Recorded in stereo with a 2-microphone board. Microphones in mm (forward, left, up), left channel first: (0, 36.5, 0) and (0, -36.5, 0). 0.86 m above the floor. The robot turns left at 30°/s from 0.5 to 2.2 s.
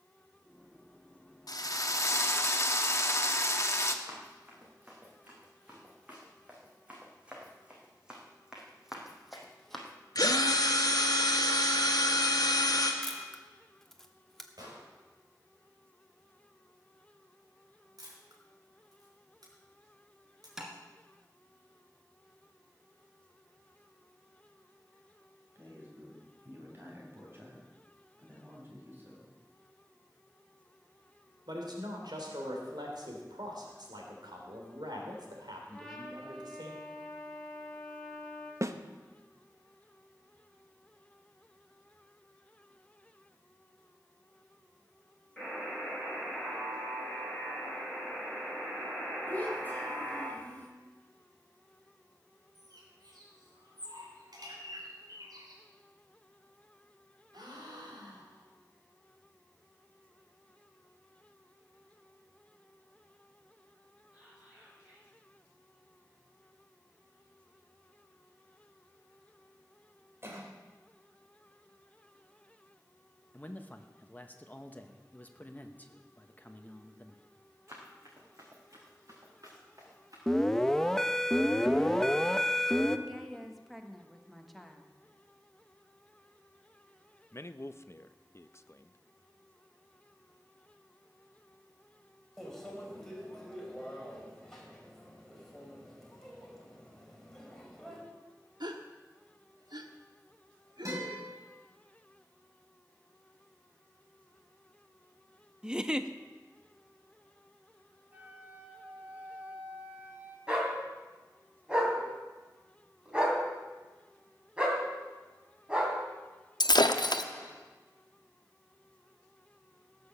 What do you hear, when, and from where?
1.5 s a drill: 60° left (ahead or behind), 1.0 m; by 4.0 s 40° left (ahead or behind), 1.0 m
4.0 s running footsteps: 25° right (ahead or behind), 5.5 m; by 10.0 s 10° left (ahead or behind), 2.0 m
10.2 s a drill: 60° left (ahead or behind), 1.4 m
13.0 s a camera shutter: 5° left (ahead or behind), 1.1 m
14.6 s an explosion: 65° right (ahead or behind), 5 m
18.0 s a camera shutter: 65° right (ahead or behind), 4.5 m
20.6 s tapping: 5° right (ahead or behind), 2 m
25.6 s a man speaking: 30° right (ahead or behind), 4.5 m
31.5 s a man speaking: 80° right, 3 m
35.7 s a trumpet: centre (ahead or behind), 4.5 m
38.6 s a snare drum: 45° right (ahead or behind), 0.7 m
45.4 s a buzzer: centre (ahead or behind), 8 m
49.3 s a child speaking: 20° left (ahead or behind), 6 m
52.5 s a bird: 70° right (ahead or behind), 3 m
57.3 s a gasp: 85° right, 3 m
64.1 s whispering: 15° right (ahead or behind), 8 m
70.2 s a cough: 35° right (ahead or behind), 3 m
73.3 s a man speaking: 25° left (ahead or behind), 0.9 m
77.7 s running footsteps: 45° right (ahead or behind), 4.5 m; by 80.2 s 55° right (ahead or behind), 6 m
80.3 s an alarm: 5° left (ahead or behind), 0.6 m
83.1 s a woman speaking: centre (ahead or behind), 1.1 m
87.3 s a man speaking: 40° left (ahead or behind), 0.6 m
92.4 s a microwave: 5° left (ahead or behind), 3.5 m
98.6 s a gasp: 80° right, 1.1 m
100.8 s a guitar: 45° right (ahead or behind), 5.5 m
105.6 s a giggle: 10° right (ahead or behind), 0.6 m
108.1 s a flute: 25° right (ahead or behind), 1.7 m
110.5 s a dog barking: 15° right (ahead or behind), 3 m
116.6 s breaking glass: 80° left, 0.7 m